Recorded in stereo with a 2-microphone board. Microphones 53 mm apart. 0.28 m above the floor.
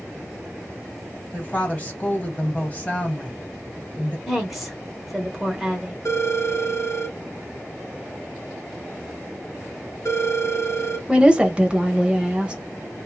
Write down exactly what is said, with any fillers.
Their father scolded them both soundly. And Thanks, said the poor Abby. When is that deadline, Leah asked.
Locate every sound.
1.3 s a woman speaking: 25° left (ahead or behind), 1.6 m
4.3 s a woman speaking: centre (ahead or behind), 1.4 m
6.0 s a phone ringing: 55° left (ahead or behind), 1.9 m
11.1 s a woman speaking: 15° right (ahead or behind), 0.9 m